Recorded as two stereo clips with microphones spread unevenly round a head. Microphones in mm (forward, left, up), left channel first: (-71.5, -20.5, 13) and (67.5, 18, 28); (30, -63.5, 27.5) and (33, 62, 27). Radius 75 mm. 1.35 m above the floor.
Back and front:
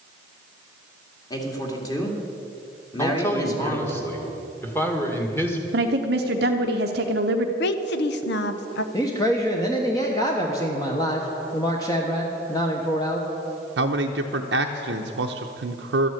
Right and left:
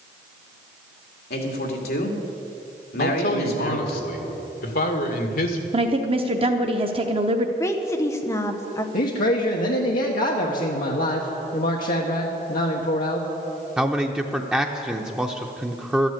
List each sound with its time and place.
1.3 s a man speaking: 95° right, 2.5 m
3.0 s a man speaking: 90° right, 1.9 m
5.7 s a woman speaking: 40° left, 0.9 m
7.6 s a woman speaking: 165° right, 0.9 m
8.9 s a man speaking: 100° right, 1.2 m
13.8 s a man speaking: 5° left, 0.7 m